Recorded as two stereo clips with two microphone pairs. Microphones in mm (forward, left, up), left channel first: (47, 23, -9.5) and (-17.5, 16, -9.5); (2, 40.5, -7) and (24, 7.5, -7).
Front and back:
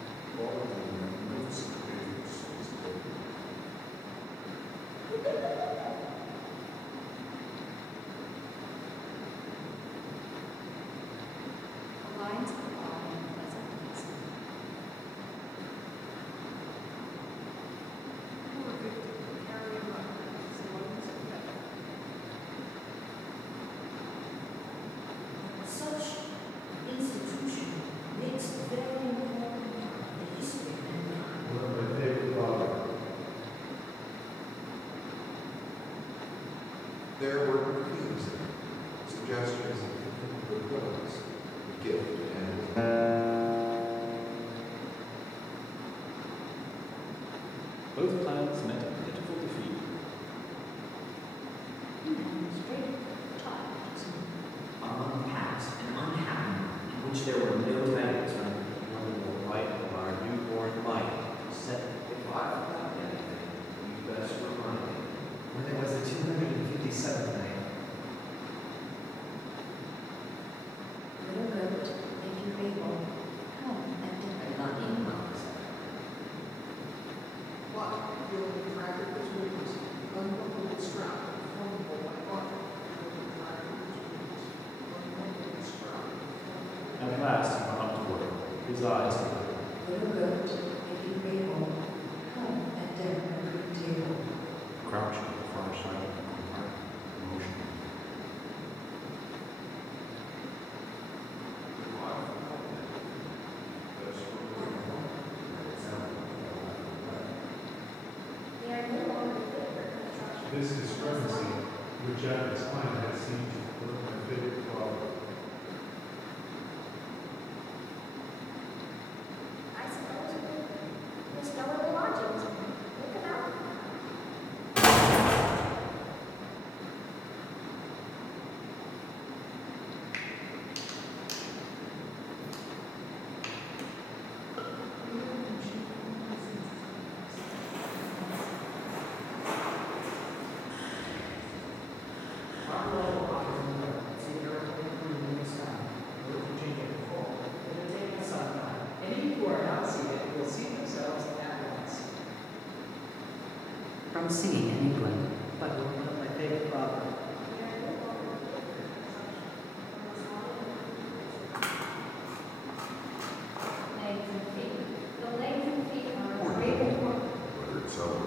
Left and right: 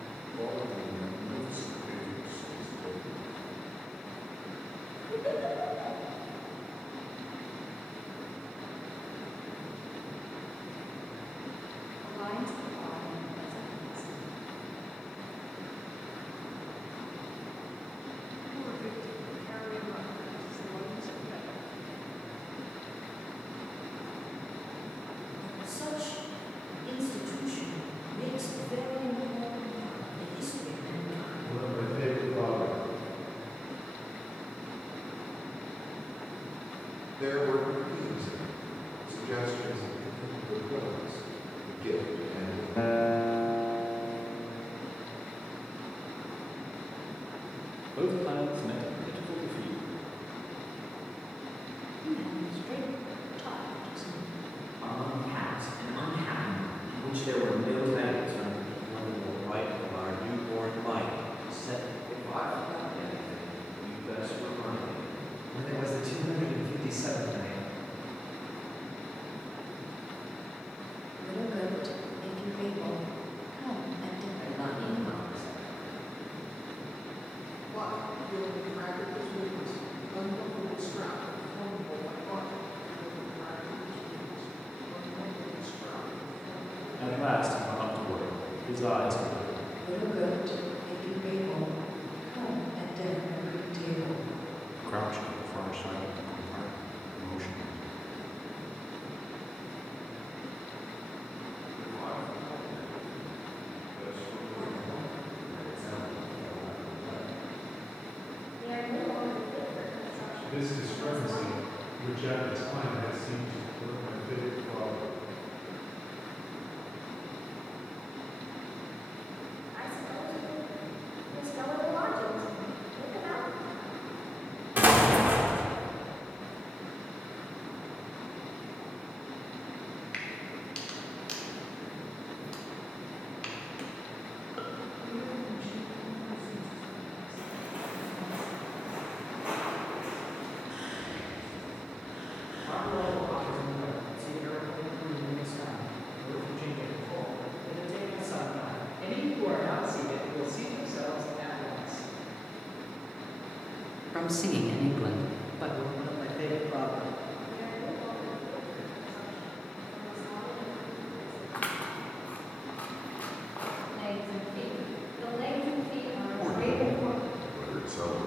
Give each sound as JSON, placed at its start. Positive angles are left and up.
{"t": 0.3, "sound": "a man speaking", "azimuth_deg": -55, "distance_m": 1.3}
{"t": 5.1, "sound": "a giggle", "azimuth_deg": 175, "distance_m": 1.4}
{"t": 12.0, "sound": "a woman speaking", "azimuth_deg": 95, "distance_m": 0.9}
{"t": 18.5, "sound": "a woman speaking", "azimuth_deg": 165, "distance_m": 0.7}
{"t": 25.4, "sound": "a man speaking", "azimuth_deg": -135, "distance_m": 2.0}
{"t": 31.4, "sound": "a man speaking", "azimuth_deg": -165, "distance_m": 2.5}
{"t": 37.2, "sound": "a man speaking", "azimuth_deg": -80, "distance_m": 1.1}
{"t": 42.8, "sound": "a guitar", "azimuth_deg": 90, "distance_m": 0.5}
{"t": 48.0, "sound": "a man speaking", "azimuth_deg": -55, "distance_m": 0.7}
{"t": 52.0, "sound": "a woman speaking", "azimuth_deg": 15, "distance_m": 1.0}
{"t": 54.8, "sound": "a man speaking", "azimuth_deg": -105, "distance_m": 1.3}
{"t": 58.6, "sound": "a man speaking", "azimuth_deg": 0, "distance_m": 0.9}
{"t": 62.1, "sound": "a man speaking", "azimuth_deg": 55, "distance_m": 1.5}
{"t": 65.5, "sound": "a man speaking", "azimuth_deg": 0, "distance_m": 1.3}
{"t": 71.2, "sound": "a woman speaking", "azimuth_deg": -150, "distance_m": 0.9}
{"t": 74.4, "sound": "a man speaking", "azimuth_deg": 85, "distance_m": 1.3}
{"t": 77.7, "sound": "a woman speaking", "azimuth_deg": 65, "distance_m": 1.1}
{"t": 82.2, "sound": "a woman speaking", "azimuth_deg": 175, "distance_m": 2.0}
{"t": 87.0, "sound": "a man speaking", "azimuth_deg": 60, "distance_m": 1.1}
{"t": 89.8, "sound": "a woman speaking", "azimuth_deg": 50, "distance_m": 2.5}
{"t": 94.8, "sound": "a man speaking", "azimuth_deg": -170, "distance_m": 0.8}
{"t": 101.8, "sound": "a man speaking", "azimuth_deg": 115, "distance_m": 1.7}
{"t": 104.5, "sound": "a man speaking", "azimuth_deg": -170, "distance_m": 1.1}
{"t": 108.6, "sound": "a woman speaking", "azimuth_deg": 130, "distance_m": 1.2}
{"t": 110.5, "sound": "a man speaking", "azimuth_deg": -150, "distance_m": 1.0}
{"t": 113.7, "sound": "a man speaking", "azimuth_deg": -75, "distance_m": 1.0}
{"t": 119.7, "sound": "a woman speaking", "azimuth_deg": -85, "distance_m": 1.2}
{"t": 124.8, "sound": "an explosion", "azimuth_deg": -60, "distance_m": 0.6}
{"t": 130.1, "sound": "a crack", "azimuth_deg": 175, "distance_m": 0.8}
{"t": 135.0, "sound": "a woman speaking", "azimuth_deg": -35, "distance_m": 1.8}
{"t": 137.4, "sound": "footsteps", "azimuth_deg": -90, "distance_m": 0.7}
{"t": 140.7, "sound": "whispering", "azimuth_deg": 5, "distance_m": 0.9}
{"t": 142.7, "sound": "a man speaking", "azimuth_deg": -150, "distance_m": 1.7}
{"t": 149.0, "sound": "a woman speaking", "azimuth_deg": 5, "distance_m": 1.5}
{"t": 154.1, "sound": "a man speaking", "azimuth_deg": -160, "distance_m": 0.8}
{"t": 155.9, "sound": "a man speaking", "azimuth_deg": 65, "distance_m": 1.0}
{"t": 157.5, "sound": "a woman speaking", "azimuth_deg": -170, "distance_m": 2.0}
{"t": 161.5, "sound": "scissors", "azimuth_deg": 150, "distance_m": 0.5}
{"t": 163.9, "sound": "a woman speaking", "azimuth_deg": 60, "distance_m": 1.6}
{"t": 166.4, "sound": "a man speaking", "azimuth_deg": -20, "distance_m": 0.9}